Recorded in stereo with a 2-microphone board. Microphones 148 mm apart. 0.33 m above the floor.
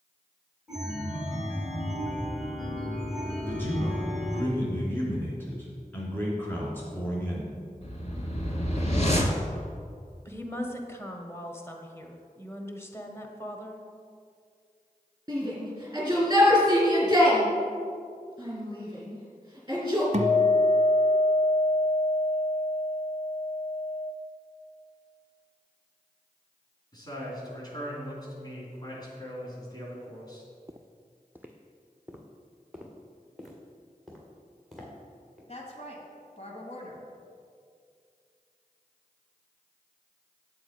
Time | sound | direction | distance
0.7 | a chime | 5° right (ahead or behind) | 1.7 m
3.4 | a man speaking | 15° left (ahead or behind) | 3.5 m
7.8 | a whoosh | 50° left (ahead or behind) | 1.3 m
10.2 | a woman speaking | 15° left (ahead or behind) | 1.1 m
15.3 | a shout | 25° right (ahead or behind) | 4 m
20.1 | a guitar | 50° right (ahead or behind) | 0.9 m
26.9 | a man speaking | 25° left (ahead or behind) | 3 m
30.7 | footsteps | 25° right (ahead or behind) | 0.5 m
35.5 | a woman speaking | 45° left (ahead or behind) | 2 m